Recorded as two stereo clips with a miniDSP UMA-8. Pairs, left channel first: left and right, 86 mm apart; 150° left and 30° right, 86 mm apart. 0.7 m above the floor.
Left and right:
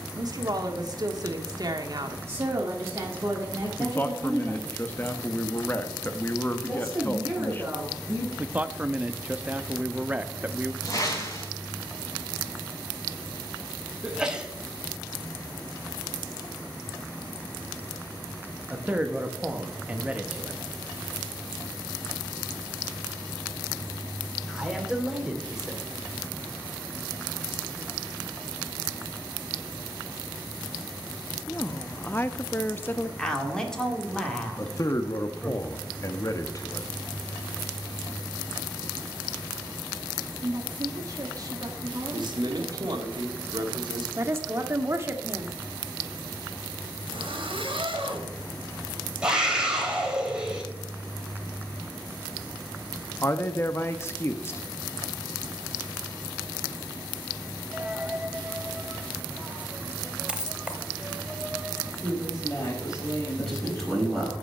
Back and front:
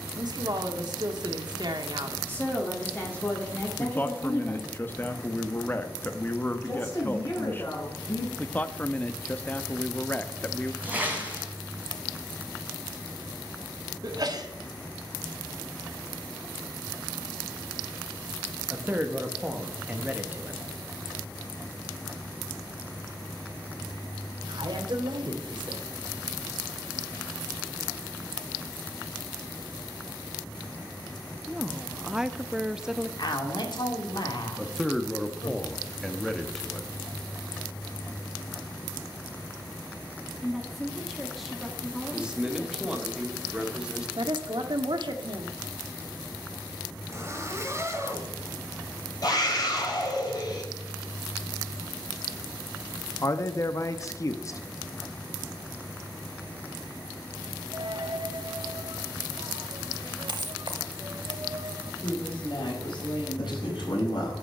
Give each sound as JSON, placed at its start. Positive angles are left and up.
{"t": 0.2, "sound": "a woman speaking", "azimuth_deg": -55, "distance_m": 1.5}
{"t": 2.3, "sound": "a woman speaking", "azimuth_deg": -145, "distance_m": 1.7}
{"t": 3.8, "sound": "a man speaking", "azimuth_deg": 120, "distance_m": 0.9}
{"t": 6.6, "sound": "a woman speaking", "azimuth_deg": -155, "distance_m": 4.0}
{"t": 8.4, "sound": "a man speaking", "azimuth_deg": -150, "distance_m": 0.6}
{"t": 10.8, "sound": "a whoosh", "azimuth_deg": 40, "distance_m": 2.5}
{"t": 14.0, "sound": "a sneeze", "azimuth_deg": -10, "distance_m": 1.5}
{"t": 18.7, "sound": "a man speaking", "azimuth_deg": -50, "distance_m": 1.2}
{"t": 24.5, "sound": "a man speaking", "azimuth_deg": -10, "distance_m": 1.9}
{"t": 31.5, "sound": "a woman speaking", "azimuth_deg": 45, "distance_m": 0.5}
{"t": 33.2, "sound": "a man speaking", "azimuth_deg": 170, "distance_m": 2.0}
{"t": 34.6, "sound": "a man speaking", "azimuth_deg": 60, "distance_m": 0.9}
{"t": 40.4, "sound": "a woman speaking", "azimuth_deg": -120, "distance_m": 1.3}
{"t": 42.1, "sound": "a man speaking", "azimuth_deg": -110, "distance_m": 1.8}
{"t": 44.2, "sound": "a woman speaking", "azimuth_deg": -35, "distance_m": 1.2}
{"t": 47.1, "sound": "a zipper", "azimuth_deg": -90, "distance_m": 2.0}
{"t": 49.2, "sound": "a scream", "azimuth_deg": -170, "distance_m": 3.5}
{"t": 53.2, "sound": "a man speaking", "azimuth_deg": 130, "distance_m": 0.6}
{"t": 57.7, "sound": "a dropped coin", "azimuth_deg": -15, "distance_m": 0.9}
{"t": 62.0, "sound": "a woman speaking", "azimuth_deg": 155, "distance_m": 3.5}
{"t": 63.4, "sound": "a man speaking", "azimuth_deg": 175, "distance_m": 5.0}